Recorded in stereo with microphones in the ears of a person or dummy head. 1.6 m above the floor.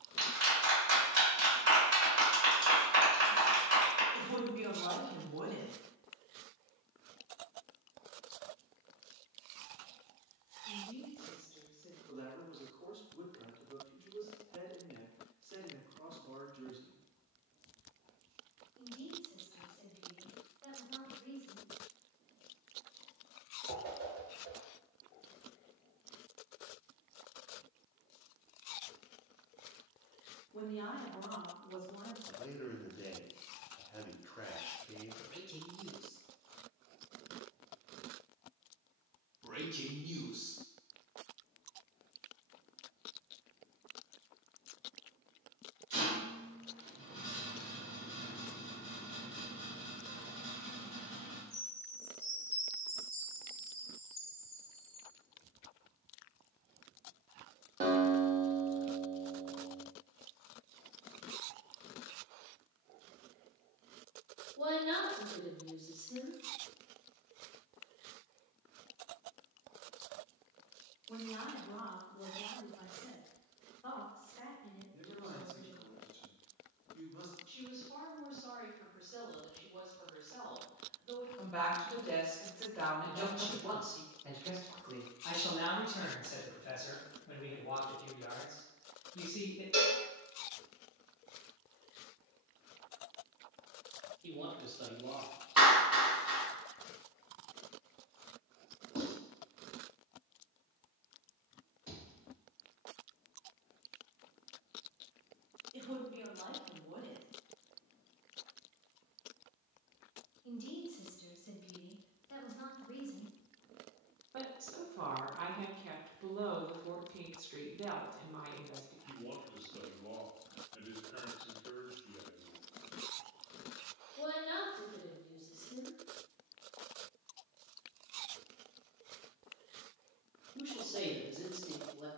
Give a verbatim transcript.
It wouldn't be unlike him, would it? Indeed, sister, said he. The latter was a coarse woodcut of a pugilist's head and neck, set in a cross-barred jersey. Indeed, sister, said Beauty, that was not the reason. When the Eye of Ra was once... Later in the day, a heavy crash came... Breaking news. Breaking news. Why not, if it amuses him? When the Eye of Ra was lighted by Set, Thoth sat in it. Never mind, said Competition. You must... She was far more sorry for Priscilla than she was for herself, though it... Come back to the desk and sit down and don't touch at once, and dress quickly. I shall now return, said the professor, when we had walked a few yards. You see, it... He wanted to study law. It wouldn't be unlike him, would it? Indeed, sister, said Beauty, that was not the reason. But so far I have kept below the fourteenth Street belt in my investigation. He wanted to study law, and his parents encouraged you to have you. Why not, if it amuses him? Who shall say that his instinct left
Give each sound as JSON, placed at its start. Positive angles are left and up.
{"t": 0.2, "sound": "a clap", "side_deg": -65, "distance_m": 1.4}
{"t": 4.1, "sound": "a woman speaking", "side_deg": -60, "distance_m": 0.8}
{"t": 10.7, "sound": "a woman speaking", "side_deg": 30, "distance_m": 0.8}
{"t": 12.1, "sound": "a man speaking", "side_deg": -35, "distance_m": 0.6}
{"t": 18.8, "sound": "a woman speaking", "side_deg": -15, "distance_m": 1.6}
{"t": 23.7, "sound": "a whoosh", "side_deg": -60, "distance_m": 0.6}
{"t": 30.5, "sound": "a woman speaking", "side_deg": 35, "distance_m": 0.7}
{"t": 32.3, "sound": "a man speaking", "side_deg": 15, "distance_m": 0.6}
{"t": 35.2, "sound": "a man speaking", "side_deg": 0, "distance_m": 0.8}
{"t": 39.4, "sound": "a man speaking", "side_deg": -10, "distance_m": 1.7}
{"t": 45.9, "sound": "a rattle", "side_deg": -50, "distance_m": 1.1}
{"t": 51.5, "sound": "a chime", "side_deg": -10, "distance_m": 1.6}
{"t": 57.8, "sound": "a guitar", "side_deg": -35, "distance_m": 0.6}
{"t": 64.6, "sound": "a woman speaking", "side_deg": -85, "distance_m": 1.1}
{"t": 71.1, "sound": "a woman speaking", "side_deg": 15, "distance_m": 1.1}
{"t": 74.9, "sound": "a man speaking", "side_deg": -55, "distance_m": 1.0}
{"t": 77.5, "sound": "a woman speaking", "side_deg": -40, "distance_m": 1.1}
{"t": 81.4, "sound": "a woman speaking", "side_deg": 5, "distance_m": 1.2}
{"t": 83.0, "sound": "a man speaking", "side_deg": -15, "distance_m": 0.8}
{"t": 85.2, "sound": "a man speaking", "side_deg": 60, "distance_m": 0.8}
{"t": 89.7, "sound": "a cowbell", "side_deg": -15, "distance_m": 1.5}
{"t": 94.2, "sound": "a man speaking", "side_deg": -45, "distance_m": 0.8}
{"t": 95.6, "sound": "a clap", "side_deg": -5, "distance_m": 1.7}
{"t": 99.0, "sound": "writing", "side_deg": -75, "distance_m": 1.2}
{"t": 101.9, "sound": "a thud", "side_deg": -50, "distance_m": 1.4}
{"t": 105.7, "sound": "a woman speaking", "side_deg": -35, "distance_m": 0.8}
{"t": 110.4, "sound": "a woman speaking", "side_deg": 70, "distance_m": 0.7}
{"t": 114.3, "sound": "a woman speaking", "side_deg": -65, "distance_m": 0.5}
{"t": 119.0, "sound": "a man speaking", "side_deg": -40, "distance_m": 1.3}
{"t": 124.2, "sound": "a woman speaking", "side_deg": 35, "distance_m": 1.2}
{"t": 130.6, "sound": "a man speaking", "side_deg": -35, "distance_m": 0.7}